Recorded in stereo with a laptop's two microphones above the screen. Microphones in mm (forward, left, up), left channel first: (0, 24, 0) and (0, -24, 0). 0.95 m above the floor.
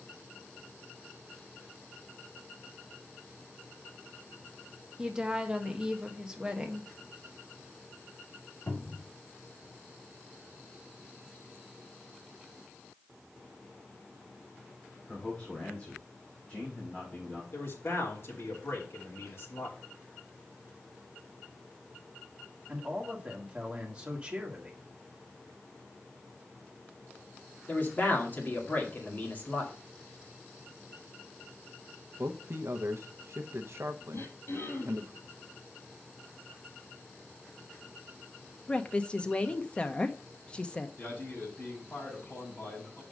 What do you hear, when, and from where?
5.0 s a woman speaking: 20° right (ahead or behind), 1.0 m
8.7 s a cupboard door: 75° left (ahead or behind), 2 m
15.1 s a man speaking: 25° left (ahead or behind), 2.5 m
17.5 s a man speaking: 65° left (ahead or behind), 2.5 m
22.7 s a man speaking: 25° right (ahead or behind), 1.7 m
27.7 s a man speaking: 40° left (ahead or behind), 2 m
32.2 s a man speaking: 60° right (ahead or behind), 0.8 m
34.1 s throat clearing: 65° left (ahead or behind), 3.5 m
38.7 s a woman speaking: 25° left (ahead or behind), 0.8 m
41.0 s a man speaking: 35° left (ahead or behind), 5 m